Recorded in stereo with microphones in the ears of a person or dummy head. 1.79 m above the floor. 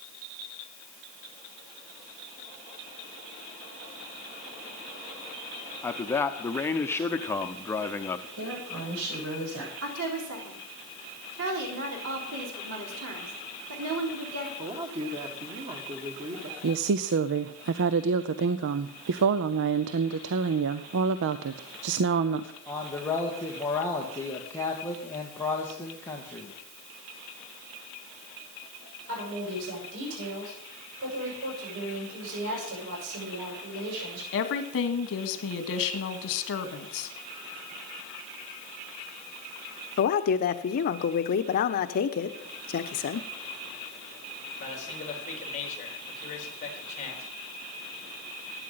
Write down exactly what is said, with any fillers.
After that, the rain is sure to come driving up. October second. Charlie is not at all pleased with Mother's terms, but no one would get... Oh, I'll do that for you, Uncle Wiggly. You see, Sylvie, I've had a deal to think on. Before long, I intended telling you all about it. Just now I'm not... On the relative morality of Catholic and Protestant countries. I don't know the exact details, but the reports are very enthusiastic about symbiotic relations. Everything gives me additional disturbance. Oh, I'll do that for you, Uncle Wiggly, but I'll not take it, Jackie said. By a singular freak of nature, a curious effect of chance.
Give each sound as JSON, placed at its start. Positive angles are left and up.
{"t": 5.8, "sound": "a man speaking", "side_deg": 10, "distance_m": 0.8}
{"t": 8.4, "sound": "a woman speaking", "side_deg": -90, "distance_m": 8.5}
{"t": 9.8, "sound": "a woman speaking", "side_deg": -80, "distance_m": 4.0}
{"t": 14.6, "sound": "a man speaking", "side_deg": -35, "distance_m": 1.7}
{"t": 16.6, "sound": "a woman speaking", "side_deg": -65, "distance_m": 0.5}
{"t": 22.7, "sound": "a man speaking", "side_deg": 20, "distance_m": 1.7}
{"t": 29.1, "sound": "a woman speaking", "side_deg": -65, "distance_m": 8.5}
{"t": 34.3, "sound": "a woman speaking", "side_deg": 65, "distance_m": 1.8}
{"t": 40.0, "sound": "a man speaking", "side_deg": 45, "distance_m": 0.9}
{"t": 44.6, "sound": "a man speaking", "side_deg": 40, "distance_m": 4.0}